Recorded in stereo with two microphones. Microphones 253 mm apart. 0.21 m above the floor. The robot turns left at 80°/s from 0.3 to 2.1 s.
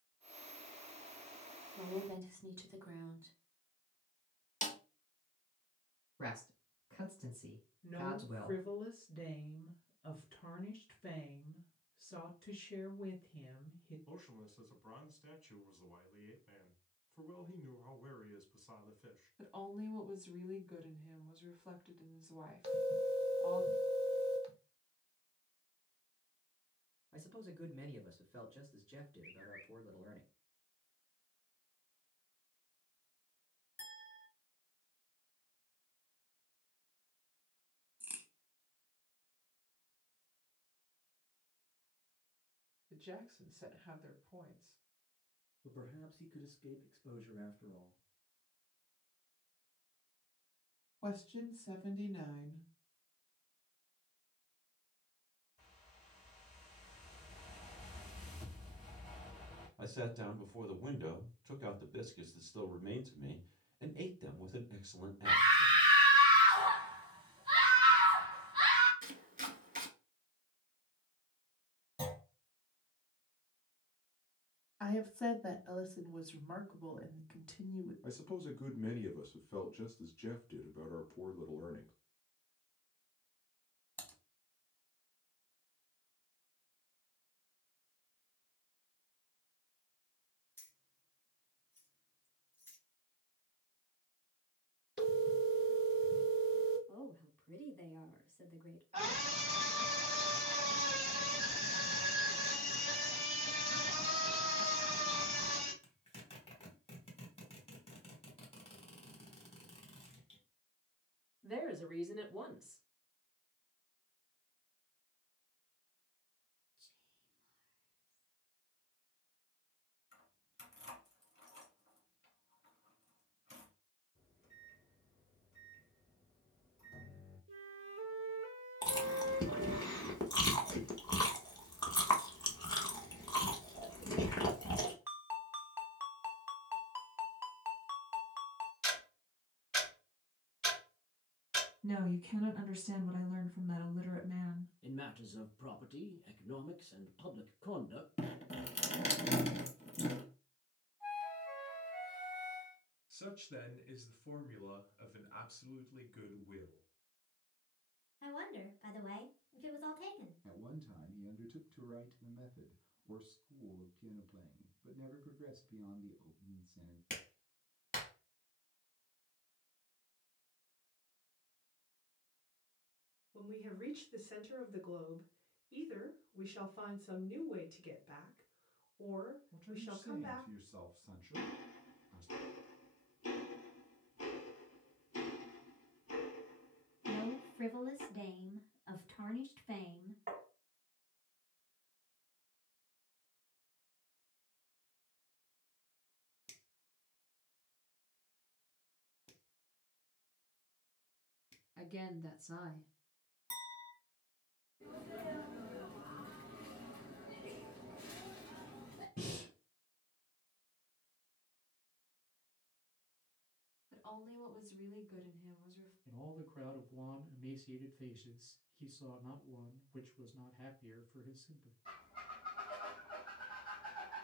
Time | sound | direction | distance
1.8 | a woman speaking | 15° right (ahead or behind) | 1.0 m
4.6 | a snare drum | 30° left (ahead or behind) | 0.5 m
6.2 | a man speaking | 15° left (ahead or behind) | 1.8 m
7.8 | a woman speaking | 35° left (ahead or behind) | 2.5 m
14.1 | a man speaking | 5° right (ahead or behind) | 1.6 m
19.4 | a woman speaking | 5° right (ahead or behind) | 1.2 m
22.6 | a phone ringing | 25° right (ahead or behind) | 0.9 m
27.1 | a man speaking | 15° left (ahead or behind) | 1.7 m
29.2 | a bird | 40° left (ahead or behind) | 1.1 m
33.8 | a clink | 40° left (ahead or behind) | 2 m
38.0 | a crack | 10° right (ahead or behind) | 0.6 m
42.9 | a woman speaking | 5° right (ahead or behind) | 1.6 m
45.6 | a man speaking | 25° left (ahead or behind) | 2.5 m
51.0 | a woman speaking | 25° left (ahead or behind) | 1.4 m
55.6 | a whoosh | 30° left (ahead or behind) | 2.5 m
59.8 | a man speaking | 15° right (ahead or behind) | 1.0 m
65.2 | a scream | 20° right (ahead or behind) | 1.4 m
69.0 | chopping | 35° right (ahead or behind) | 0.7 m
72.0 | a clunk | 15° left (ahead or behind) | 1.9 m
74.8 | a woman speaking | 5° left (ahead or behind) | 1.0 m
78.0 | a man speaking | 10° left (ahead or behind) | 1.2 m
84.0 | typing on a keyboard | 5° left (ahead or behind) | 0.6 m
90.6 | keys jangling | 10° left (ahead or behind) | 2 m
95.0 | a phone ringing | 45° left (ahead or behind) | 3 m
96.9 | a woman speaking | 10° left (ahead or behind) | 1.4 m
98.9 | a scream | 25° right (ahead or behind) | 1.3 m
105.8 | a zipper | 25° left (ahead or behind) | 1.3 m
111.4 | a woman speaking | centre (ahead or behind) | 1.2 m
116.8 | whispering | 40° left (ahead or behind) | 2.5 m
120.1 | keys jangling | 45° left (ahead or behind) | 1.8 m
124.2 | a microwave | 40° left (ahead or behind) | 3 m
127.5 | a flute | 85° right | 0.6 m
128.8 | chewing | 15° left (ahead or behind) | 1.0 m
135.1 | a ringtone | 10° right (ahead or behind) | 0.7 m
138.8 | ticking | centre (ahead or behind) | 1.7 m
141.8 | a woman speaking | 20° right (ahead or behind) | 1.5 m
144.8 | a man speaking | 25° left (ahead or behind) | 2.5 m
148.2 | dripping | 25° left (ahead or behind) | 1.1 m
151.0 | a flute | 5° right (ahead or behind) | 2.0 m
153.1 | a man speaking | 45° left (ahead or behind) | 1.6 m
158.2 | a woman speaking | 35° left (ahead or behind) | 1.7 m
160.4 | a man speaking | 5° right (ahead or behind) | 1.7 m
167.1 | a clap | 30° left (ahead or behind) | 1.1 m
173.3 | a woman speaking | 35° left (ahead or behind) | 1.4 m
179.5 | a man speaking | 5° right (ahead or behind) | 1.9 m
181.3 | ticking | 80° left | 0.8 m
187.1 | a woman speaking | 30° left (ahead or behind) | 1.4 m
190.3 | tapping | 35° right (ahead or behind) | 1.0 m
196.5 | a finger snap | 25° left (ahead or behind) | 0.8 m
201.8 | a woman speaking | 5° right (ahead or behind) | 1.8 m
203.5 | a clink | 10° left (ahead or behind) | 1.1 m
204.8 | a sneeze | 10° left (ahead or behind) | 2.5 m
209.2 | breathing | 35° left (ahead or behind) | 1.8 m
213.9 | a woman speaking | 10° left (ahead or behind) | 2 m
216.1 | a man speaking | 5° left (ahead or behind) | 1.5 m
221.8 | a squeak | 20° left (ahead or behind) | 2.5 m